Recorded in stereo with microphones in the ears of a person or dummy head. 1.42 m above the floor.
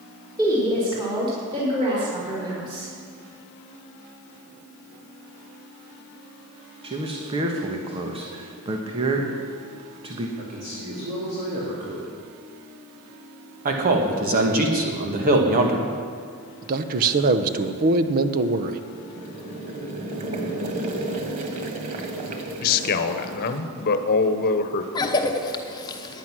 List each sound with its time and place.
0.4 s a woman speaking: 25° right (ahead or behind), 4.5 m; by 2.9 s 30° right (ahead or behind), 6.5 m
6.8 s a man speaking: 25° right (ahead or behind), 1.3 m
10.4 s a man speaking: 45° right (ahead or behind), 2.5 m
13.7 s a man speaking: 45° right (ahead or behind), 1.9 m
16.6 s a man speaking: 50° right (ahead or behind), 1.0 m
18.9 s boiling: 45° right (ahead or behind), 1.7 m
22.6 s a man speaking: 50° left (ahead or behind), 1.0 m
24.9 s a cough: 20° left (ahead or behind), 1.0 m